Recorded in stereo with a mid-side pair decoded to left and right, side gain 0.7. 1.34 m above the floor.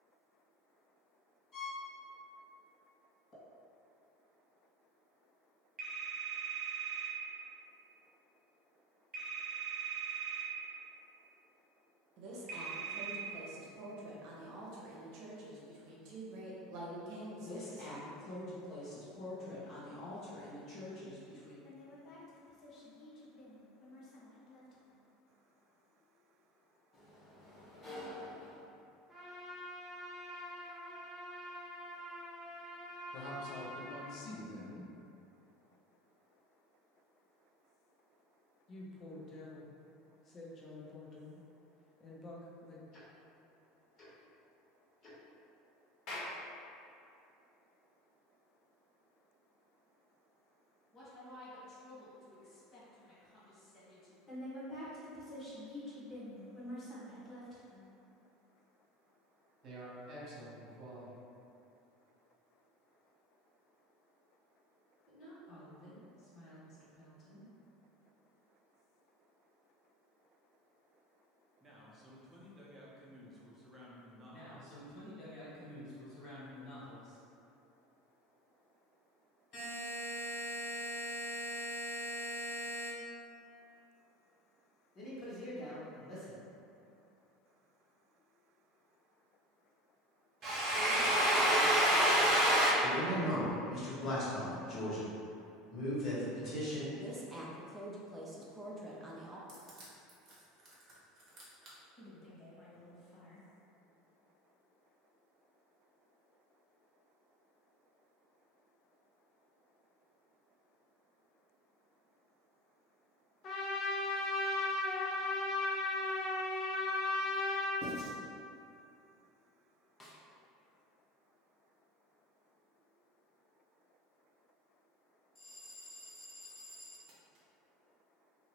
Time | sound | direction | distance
1.5 | a violin | 40° left | 1.7 m
3.3 | a pop | 45° left | 1.8 m
5.8 | a phone ringing | 40° right | 0.7 m
12.2 | a woman speaking | 60° right | 0.9 m
17.4 | a woman speaking | 45° left | 0.9 m
21.6 | a woman speaking | 45° left | 0.9 m
26.9 | a sliding door | 10° left | 1.1 m
29.1 | a trumpet | 5° right | 0.9 m
33.1 | a man speaking | 60° left | 0.6 m
38.7 | a woman speaking | 35° left | 0.8 m
42.9 | ticking | 40° left | 1.3 m
46.1 | a clap | 55° left | 1.0 m
50.9 | a woman speaking | 25° left | 1.4 m
54.3 | a woman speaking | 20° left | 1.1 m
59.6 | a man speaking | 45° right | 1.2 m
65.1 | a woman speaking | 40° left | 1.5 m
71.6 | a man speaking | 20° right | 0.9 m
74.3 | a man speaking | 45° left | 1.7 m
79.5 | a buzzer | 50° left | 1.8 m
85.0 | a man speaking | 35° left | 1.1 m
90.4 | a drill | 45° right | 1.0 m
92.8 | a man speaking | 35° left | 1.4 m
97.0 | a woman speaking | 15° right | 0.7 m
99.5 | crushing | 45° right | 1.0 m
102.0 | a woman speaking | 30° left | 1.4 m
113.4 | a trumpet | 40° left | 0.6 m
117.8 | writing | 50° left | 1.8 m
120.0 | a snare drum | 15° left | 0.7 m
125.3 | a bell | 20° left | 1.2 m
127.1 | crumpling | 55° right | 0.8 m